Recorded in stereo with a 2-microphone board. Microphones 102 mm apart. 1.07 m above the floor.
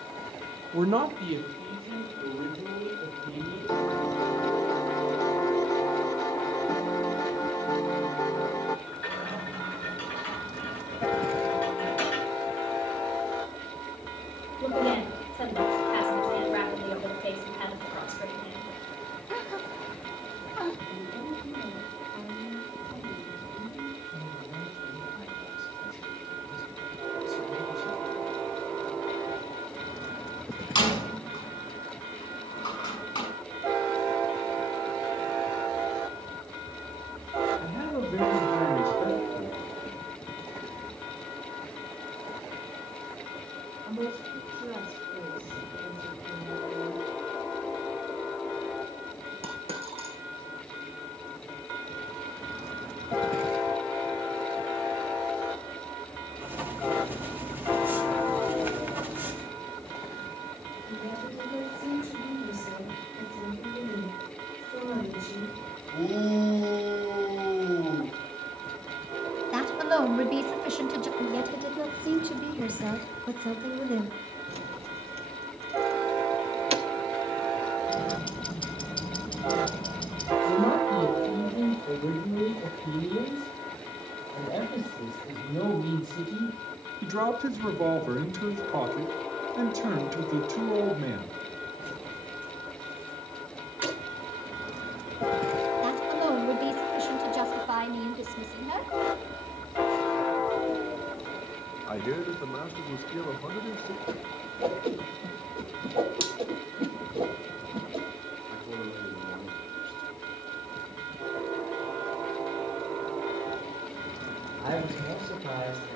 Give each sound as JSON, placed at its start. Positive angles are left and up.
{"t": 0.7, "sound": "a man speaking", "side_deg": -60, "distance_m": 0.9}
{"t": 3.7, "sound": "a piano", "side_deg": 30, "distance_m": 0.8}
{"t": 8.9, "sound": "a rattle", "side_deg": 15, "distance_m": 8.0}
{"t": 14.6, "sound": "a woman speaking", "side_deg": 15, "distance_m": 4.0}
{"t": 19.3, "sound": "a gasp", "side_deg": 10, "distance_m": 0.7}
{"t": 20.9, "sound": "a woman speaking", "side_deg": -25, "distance_m": 3.0}
{"t": 24.1, "sound": "a man speaking", "side_deg": -5, "distance_m": 6.5}
{"t": 30.8, "sound": "a door slam", "side_deg": 40, "distance_m": 6.0}
{"t": 37.6, "sound": "a man speaking", "side_deg": 25, "distance_m": 2.0}
{"t": 43.9, "sound": "a woman speaking", "side_deg": -25, "distance_m": 2.0}
{"t": 49.4, "sound": "a dropped coin", "side_deg": -75, "distance_m": 3.5}
{"t": 56.4, "sound": "writing", "side_deg": -20, "distance_m": 1.6}
{"t": 60.9, "sound": "a woman speaking", "side_deg": -30, "distance_m": 4.5}
{"t": 65.9, "sound": "a shout", "side_deg": 35, "distance_m": 4.5}
{"t": 69.5, "sound": "a woman speaking", "side_deg": -10, "distance_m": 1.5}
{"t": 71.2, "sound": "a woman speaking", "side_deg": -15, "distance_m": 1.1}
{"t": 74.5, "sound": "keys jangling", "side_deg": -80, "distance_m": 0.9}
{"t": 77.9, "sound": "ticking", "side_deg": 50, "distance_m": 1.2}
{"t": 80.5, "sound": "a man speaking", "side_deg": 50, "distance_m": 6.0}
{"t": 87.0, "sound": "a man speaking", "side_deg": -35, "distance_m": 1.4}
{"t": 91.8, "sound": "keys jangling", "side_deg": -15, "distance_m": 8.0}
{"t": 95.8, "sound": "a woman speaking", "side_deg": -70, "distance_m": 1.5}
{"t": 101.9, "sound": "a man speaking", "side_deg": 15, "distance_m": 0.8}
{"t": 104.1, "sound": "a whoosh", "side_deg": -60, "distance_m": 1.5}
{"t": 108.5, "sound": "a man speaking", "side_deg": -50, "distance_m": 2.0}
{"t": 114.6, "sound": "a man speaking", "side_deg": -60, "distance_m": 4.5}